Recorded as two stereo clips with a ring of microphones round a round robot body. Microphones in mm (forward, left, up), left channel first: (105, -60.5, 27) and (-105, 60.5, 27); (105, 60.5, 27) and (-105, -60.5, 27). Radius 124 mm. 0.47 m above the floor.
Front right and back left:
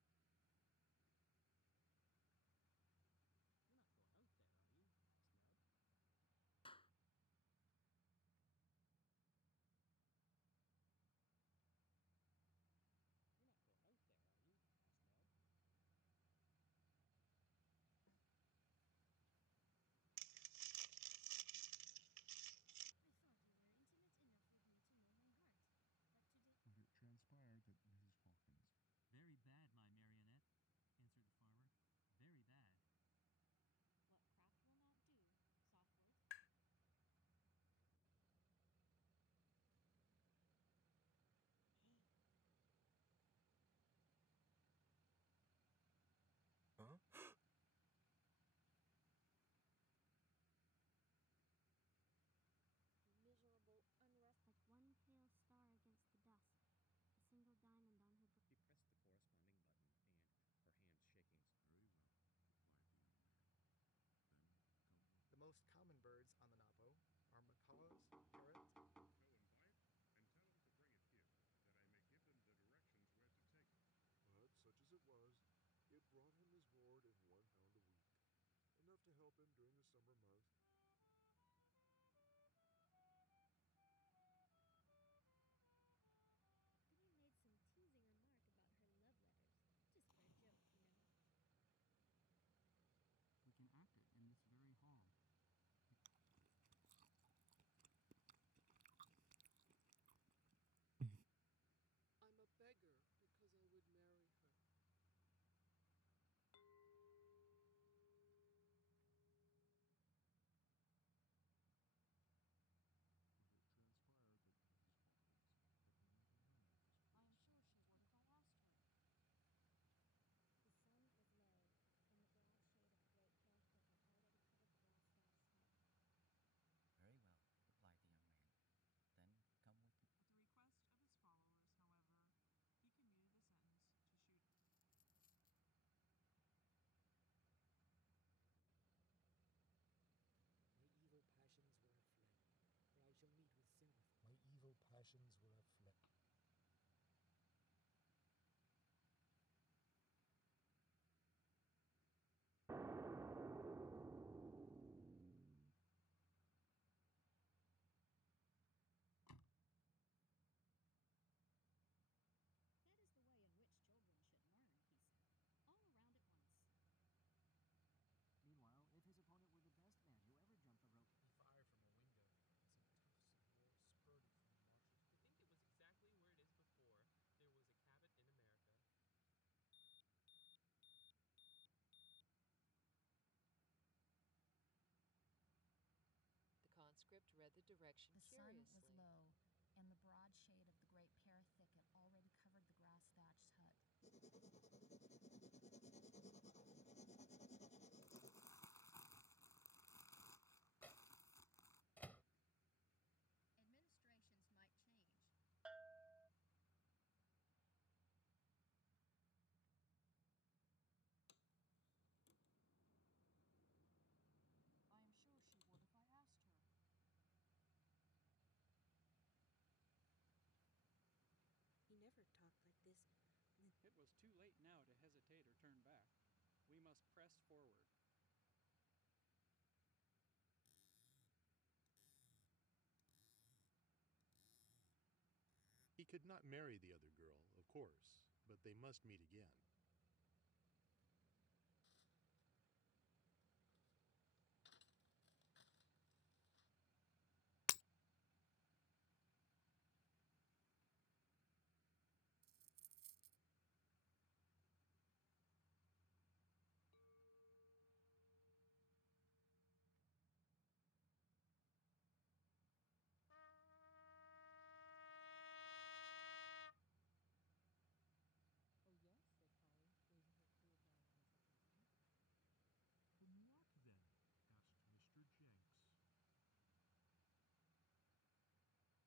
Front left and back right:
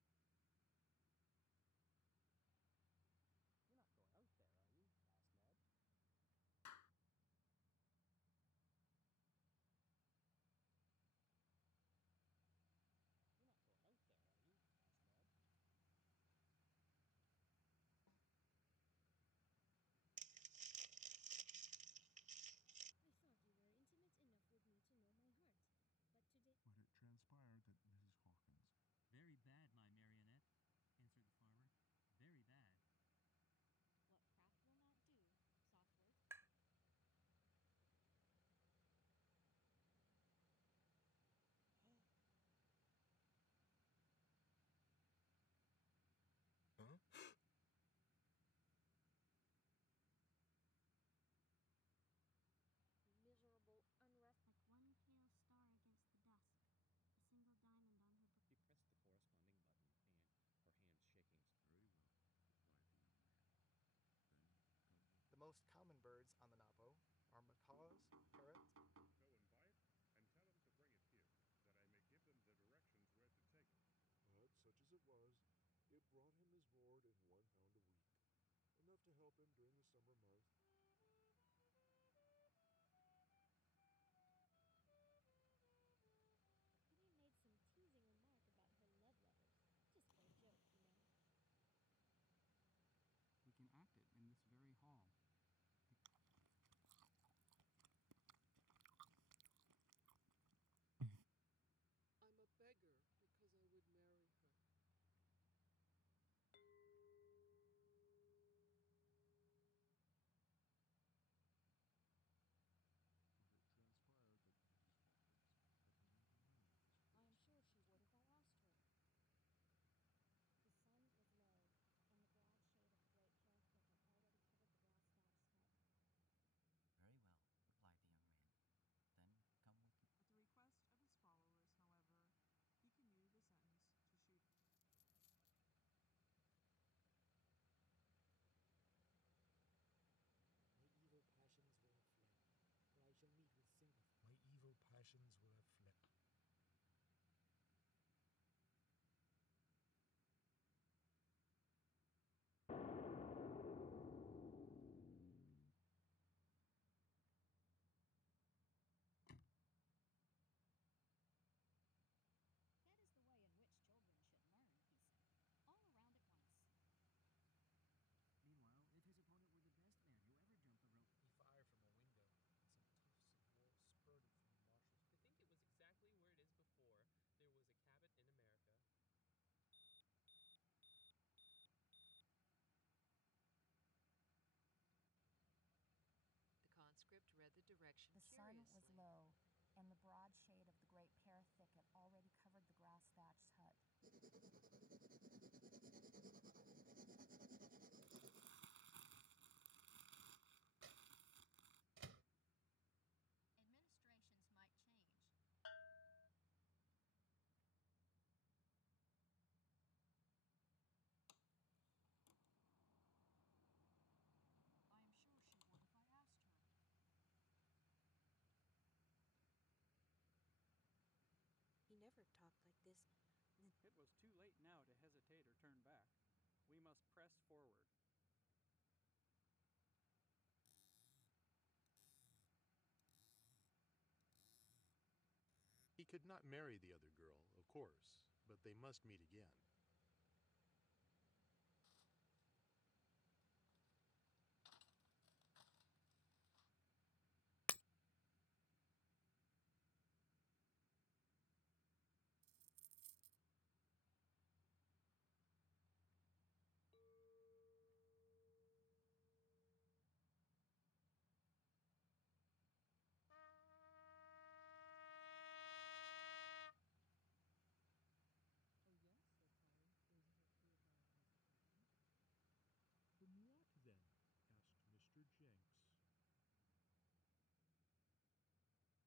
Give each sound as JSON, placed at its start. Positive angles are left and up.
{"t": 3.7, "sound": "a man speaking", "azimuth_deg": -70}
{"t": 6.7, "sound": "a clap", "azimuth_deg": 40}
{"t": 13.4, "sound": "a man speaking", "azimuth_deg": -85}
{"t": 18.1, "sound": "a snare drum", "azimuth_deg": 15}
{"t": 20.2, "sound": "crumpling", "azimuth_deg": 150}
{"t": 23.0, "sound": "a woman speaking", "azimuth_deg": -35}
{"t": 26.6, "sound": "a man speaking", "azimuth_deg": 25}
{"t": 29.1, "sound": "a man speaking", "azimuth_deg": -5}
{"t": 34.1, "sound": "a woman speaking", "azimuth_deg": -5}
{"t": 36.3, "sound": "tapping", "azimuth_deg": -70}
{"t": 41.8, "sound": "a gasp", "azimuth_deg": -70}
{"t": 46.8, "sound": "breathing", "azimuth_deg": 70}
{"t": 53.0, "sound": "a woman speaking", "azimuth_deg": 110}
{"t": 54.5, "sound": "a woman speaking", "azimuth_deg": -130}
{"t": 58.5, "sound": "a man speaking", "azimuth_deg": -85}
{"t": 61.6, "sound": "a man speaking", "azimuth_deg": -5}
{"t": 65.3, "sound": "a man speaking", "azimuth_deg": -60}
{"t": 67.7, "sound": "knocking", "azimuth_deg": -115}
{"t": 69.2, "sound": "a man speaking", "azimuth_deg": -70}
{"t": 74.2, "sound": "a man speaking", "azimuth_deg": 160}
{"t": 80.6, "sound": "a flute", "azimuth_deg": -30}
{"t": 86.9, "sound": "a woman speaking", "azimuth_deg": -80}
{"t": 90.1, "sound": "a splash", "azimuth_deg": -5}
{"t": 93.5, "sound": "a man speaking", "azimuth_deg": -60}
{"t": 96.0, "sound": "chewing", "azimuth_deg": -150}
{"t": 102.2, "sound": "a woman speaking", "azimuth_deg": 170}
{"t": 106.5, "sound": "a clink", "azimuth_deg": -20}
{"t": 113.4, "sound": "a man speaking", "azimuth_deg": 0}
{"t": 117.1, "sound": "a woman speaking", "azimuth_deg": -40}
{"t": 120.6, "sound": "a woman speaking", "azimuth_deg": -85}
{"t": 127.0, "sound": "a man speaking", "azimuth_deg": -165}
{"t": 130.2, "sound": "a woman speaking", "azimuth_deg": -50}
{"t": 134.5, "sound": "a dropped coin", "azimuth_deg": 25}
{"t": 140.8, "sound": "a man speaking", "azimuth_deg": 165}
{"t": 144.2, "sound": "a man speaking", "azimuth_deg": 40}
{"t": 146.0, "sound": "a cupboard door", "azimuth_deg": -10}
{"t": 152.7, "sound": "an explosion", "azimuth_deg": 75}
{"t": 159.3, "sound": "a door slam", "azimuth_deg": -20}
{"t": 162.8, "sound": "a woman speaking", "azimuth_deg": 10}
{"t": 168.4, "sound": "a man speaking", "azimuth_deg": -105}
{"t": 171.2, "sound": "a man speaking", "azimuth_deg": -5}
{"t": 175.1, "sound": "a man speaking", "azimuth_deg": -10}
{"t": 179.7, "sound": "an alarm", "azimuth_deg": -55}
{"t": 186.6, "sound": "a woman speaking", "azimuth_deg": -145}
{"t": 188.1, "sound": "a woman speaking", "azimuth_deg": -70}
{"t": 194.0, "sound": "writing", "azimuth_deg": -95}
{"t": 198.0, "sound": "crumpling", "azimuth_deg": -110}
{"t": 200.8, "sound": "a microwave", "azimuth_deg": -115}
{"t": 203.6, "sound": "a woman speaking", "azimuth_deg": 25}
{"t": 205.7, "sound": "a bell", "azimuth_deg": 65}
{"t": 211.3, "sound": "a sliding door", "azimuth_deg": 15}
{"t": 214.9, "sound": "a woman speaking", "azimuth_deg": -135}
{"t": 221.9, "sound": "a woman speaking", "azimuth_deg": -60}
{"t": 223.8, "sound": "a man speaking", "azimuth_deg": 135}
{"t": 230.7, "sound": "cutlery clinking", "azimuth_deg": 10}
{"t": 236.0, "sound": "a man speaking", "azimuth_deg": 120}
{"t": 241.8, "sound": "dishes clattering", "azimuth_deg": 15}
{"t": 247.7, "sound": "breaking glass", "azimuth_deg": -55}
{"t": 252.4, "sound": "a dropped coin", "azimuth_deg": -160}
{"t": 256.9, "sound": "a clink", "azimuth_deg": -40}
{"t": 263.3, "sound": "a trumpet", "azimuth_deg": 0}
{"t": 268.9, "sound": "a woman speaking", "azimuth_deg": -100}
{"t": 273.2, "sound": "a man speaking", "azimuth_deg": -30}